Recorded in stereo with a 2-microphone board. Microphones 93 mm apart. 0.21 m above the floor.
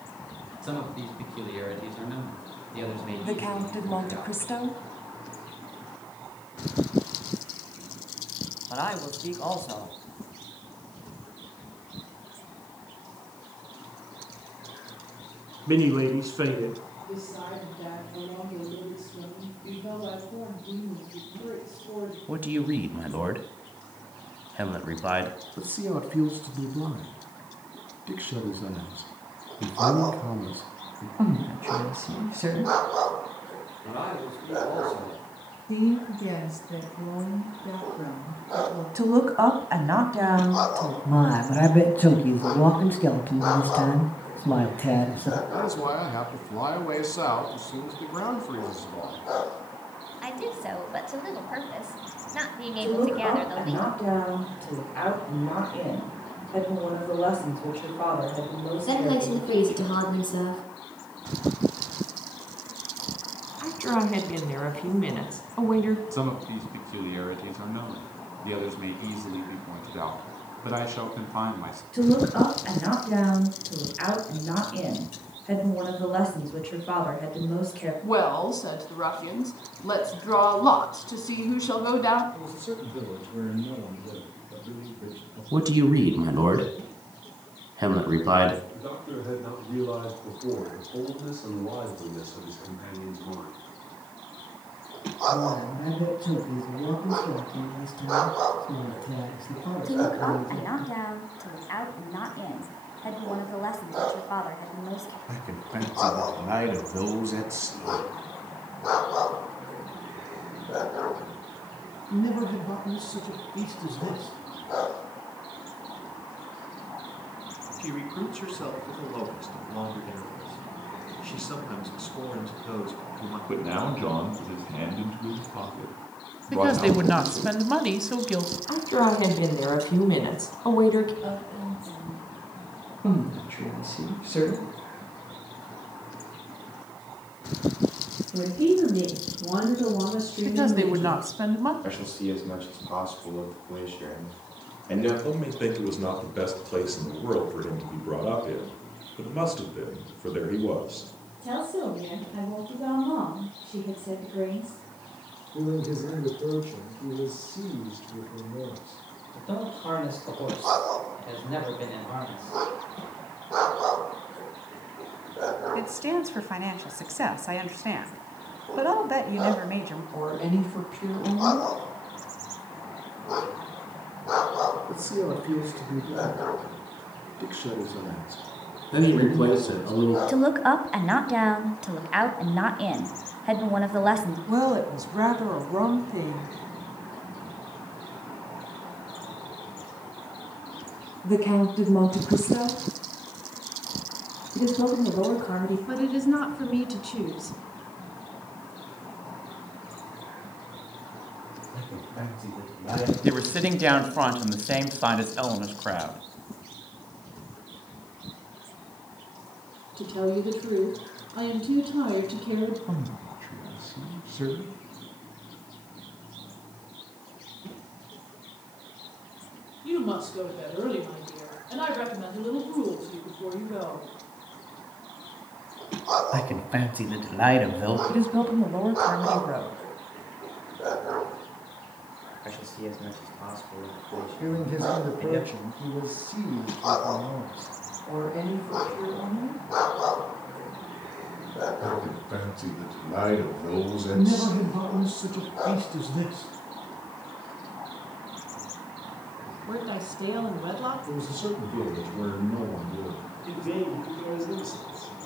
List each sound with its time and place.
0.6 s a man speaking: 10° right (ahead or behind), 4 m; by 4.2 s 15° left (ahead or behind), 5 m
3.2 s a woman speaking: 25° left (ahead or behind), 1.5 m
8.7 s a man speaking: 25° left (ahead or behind), 1.0 m
15.7 s a man speaking: 40° right (ahead or behind), 2 m
17.1 s a woman speaking: 35° left (ahead or behind), 4.5 m
22.3 s a man speaking: 20° right (ahead or behind), 1.0 m
25.6 s a man speaking: 20° right (ahead or behind), 1.6 m
31.2 s a man speaking: 25° right (ahead or behind), 1.6 m
33.9 s a man speaking: 20° left (ahead or behind), 4 m
35.7 s a woman speaking: 45° left (ahead or behind), 2.5 m
39.0 s a woman speaking: 30° right (ahead or behind), 1.5 m
41.0 s a man speaking: 20° left (ahead or behind), 1.2 m
45.5 s a man speaking: 40° left (ahead or behind), 1.5 m
50.2 s a woman speaking: 5° right (ahead or behind), 1.5 m
52.8 s a woman speaking: 15° left (ahead or behind), 6 m
58.9 s a woman speaking: 60° left (ahead or behind), 2.5 m
63.6 s a woman speaking: 10° left (ahead or behind), 1.4 m
66.1 s a man speaking: 35° right (ahead or behind), 1.8 m
71.9 s a woman speaking: 5° left (ahead or behind), 5 m
78.0 s a woman speaking: 40° left (ahead or behind), 1.8 m
82.3 s a man speaking: 30° right (ahead or behind), 4 m
85.5 s a man speaking: 40° right (ahead or behind), 1.3 m
88.7 s a man speaking: 25° right (ahead or behind), 7.5 m
95.3 s a man speaking: 55° left (ahead or behind), 3.5 m
99.8 s a woman speaking: 35° left (ahead or behind), 2.0 m
105.3 s a man speaking: 30° right (ahead or behind), 1.8 m
112.1 s a man speaking: 45° left (ahead or behind), 3 m
117.8 s a man speaking: 5° left (ahead or behind), 3 m
123.5 s a man speaking: 20° right (ahead or behind), 2 m
126.5 s a woman speaking: 5° right (ahead or behind), 0.9 m
128.7 s a woman speaking: 50° left (ahead or behind), 1.6 m
131.2 s a woman speaking: centre (ahead or behind), 5 m
133.0 s a man speaking: 20° left (ahead or behind), 5 m
138.3 s a woman speaking: 35° right (ahead or behind), 8 m
140.4 s a woman speaking: 35° right (ahead or behind), 1.3 m
141.8 s a man speaking: 10° left (ahead or behind), 6.5 m
145.2 s a man speaking: centre (ahead or behind), 3.5 m
151.4 s a woman speaking: 20° right (ahead or behind), 5.5 m
155.5 s a man speaking: 25° right (ahead or behind), 5 m
159.3 s a man speaking: 15° left (ahead or behind), 6 m
165.8 s a woman speaking: 30° right (ahead or behind), 1.1 m
170.1 s a woman speaking: 5° right (ahead or behind), 6 m
174.9 s a man speaking: 20° right (ahead or behind), 2.5 m
178.9 s a man speaking: 55° left (ahead or behind), 2.5 m
180.3 s a woman speaking: 5° right (ahead or behind), 1.1 m
184.5 s a woman speaking: 40° right (ahead or behind), 1.3 m
191.2 s a woman speaking: 35° left (ahead or behind), 2 m
194.6 s a woman speaking: 40° left (ahead or behind), 1.8 m
195.9 s a woman speaking: centre (ahead or behind), 2 m
201.7 s a man speaking: 25° right (ahead or behind), 6 m
203.2 s a woman speaking: 15° right (ahead or behind), 0.9 m
210.0 s a woman speaking: 60° right (ahead or behind), 2.5 m
212.9 s a man speaking: 30° right (ahead or behind), 1.4 m
219.8 s a woman speaking: centre (ahead or behind), 7.5 m
226.3 s a man speaking: 15° right (ahead or behind), 1.4 m
228.1 s a woman speaking: 20° right (ahead or behind), 1.3 m
232.4 s a man speaking: 5° left (ahead or behind), 2.5 m
234.4 s a man speaking: 20° right (ahead or behind), 1.5 m
238.1 s a woman speaking: 20° right (ahead or behind), 7.5 m
241.8 s a man speaking: 5° right (ahead or behind), 7 m
244.1 s a man speaking: 40° right (ahead or behind), 2 m
249.7 s a woman speaking: 50° right (ahead or behind), 1.8 m
251.1 s a man speaking: 25° right (ahead or behind), 7 m
253.5 s a man speaking: 5° left (ahead or behind), 4 m